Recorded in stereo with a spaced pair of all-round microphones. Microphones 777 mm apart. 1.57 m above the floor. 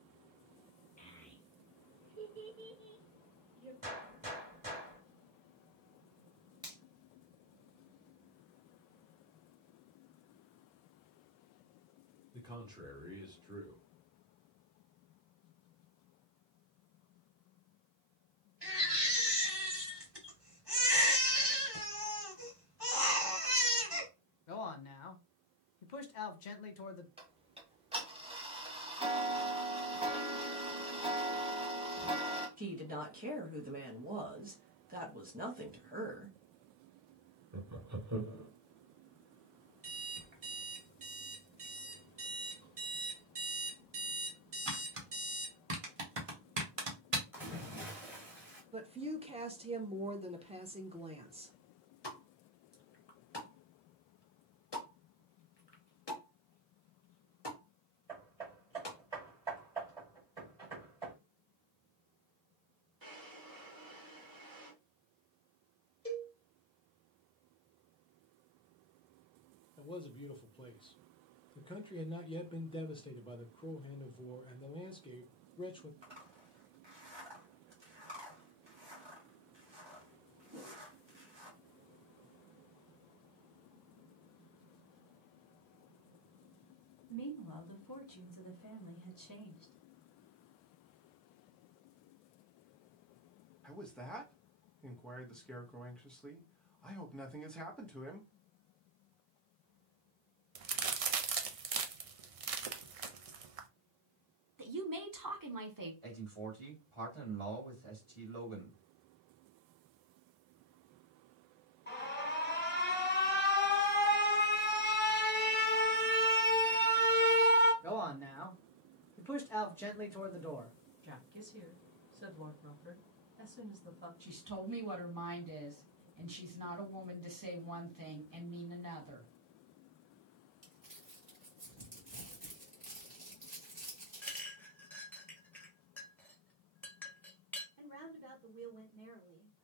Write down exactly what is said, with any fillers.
The contrary is true. Go on now. He pushed Alf gently toward the... She did not care who the man was. That was nothing to her. But few cast him more than a passing glance. It was a beautiful place. The country had not yet been devastated by the cruel hand of war, and the landscape, rich with... Meanwhile, the fortunes of the family had changed. How was that? Inquired the Scarecrow anxiously. I hope nothing has happened to him. That you may talk in my favor. eighteen forty, partner-in-law with S T Logan. Now, he pushed Alf gently toward the door. Jack is here, said Lord Milford, as soon as the pup... She's told me what her mind is, and she's not a woman to say one thing and mean another. And round about the wheel went merrily,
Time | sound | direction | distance
1.0 | a child speaking | 10° left (ahead or behind) | 0.9 m
3.8 | a gunshot | 25° right (ahead or behind) | 1.3 m
6.6 | a finger snap | 5° right (ahead or behind) | 1.3 m
12.3 | a man speaking | 5° right (ahead or behind) | 1.1 m
18.6 | a baby crying | 30° right (ahead or behind) | 2 m
24.5 | a man speaking | 75° left (ahead or behind) | 0.7 m
27.2 | ticking | 10° right (ahead or behind) | 0.6 m
32.6 | a woman speaking | 10° right (ahead or behind) | 1.2 m
37.5 | laughter | 25° right (ahead or behind) | 0.6 m
39.8 | an alarm clock | 50° right (ahead or behind) | 1.0 m
44.7 | tapping | 45° right (ahead or behind) | 0.9 m
47.3 | a splash | 5° right (ahead or behind) | 1.5 m
48.7 | a woman speaking | 10° right (ahead or behind) | 0.5 m
52.0 | a pop | 35° left (ahead or behind) | 0.9 m
58.1 | hammering | 50° right (ahead or behind) | 1.8 m
63.0 | a drawer | 25° right (ahead or behind) | 1.2 m
66.0 | a cowbell | 5° left (ahead or behind) | 1.6 m
69.8 | a man speaking | 10° left (ahead or behind) | 0.6 m
76.0 | a zipper | 35° right (ahead or behind) | 1.1 m
80.5 | a whoosh | 10° right (ahead or behind) | 1.2 m
87.1 | a woman speaking | 25° left (ahead or behind) | 1.0 m
93.6 | a man speaking | centre (ahead or behind) | 0.8 m
100.5 | a crack | 55° right (ahead or behind) | 0.5 m
104.6 | a woman speaking | 25° right (ahead or behind) | 0.8 m
106.0 | a man speaking | 40° right (ahead or behind) | 1.7 m
111.9 | an alarm | 15° left (ahead or behind) | 0.7 m
117.8 | a man speaking | 5° left (ahead or behind) | 0.9 m
121.0 | a woman speaking | 15° right (ahead or behind) | 1.4 m
124.2 | a woman speaking | 25° right (ahead or behind) | 1.3 m
130.6 | crumpling | 30° right (ahead or behind) | 1.7 m
134.2 | a clink | 5° left (ahead or behind) | 0.6 m
137.8 | a woman speaking | 85° right | 1.0 m